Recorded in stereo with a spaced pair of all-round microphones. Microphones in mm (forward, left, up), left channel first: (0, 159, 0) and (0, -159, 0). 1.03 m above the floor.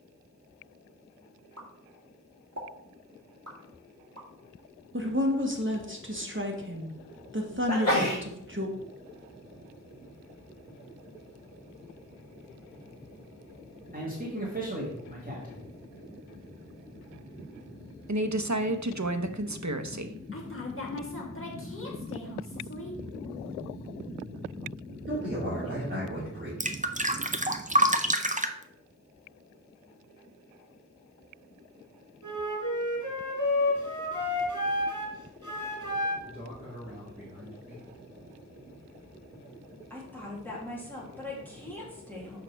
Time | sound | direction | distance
1.6 | a pop | 60° right (ahead or behind) | 1.9 m
4.9 | a woman speaking | 40° right (ahead or behind) | 1.3 m
7.7 | a sneeze | 55° left (ahead or behind) | 1.0 m
13.9 | a man speaking | 25° right (ahead or behind) | 1.7 m
18.1 | a woman speaking | 60° right (ahead or behind) | 0.7 m
20.3 | a woman speaking | 40° left (ahead or behind) | 1.7 m
25.1 | a man speaking | 35° right (ahead or behind) | 3 m
26.6 | dripping | 25° right (ahead or behind) | 0.5 m
32.2 | a flute | 70° right (ahead or behind) | 2 m
36.2 | a man speaking | 20° right (ahead or behind) | 3.5 m
39.9 | a woman speaking | 5° left (ahead or behind) | 2 m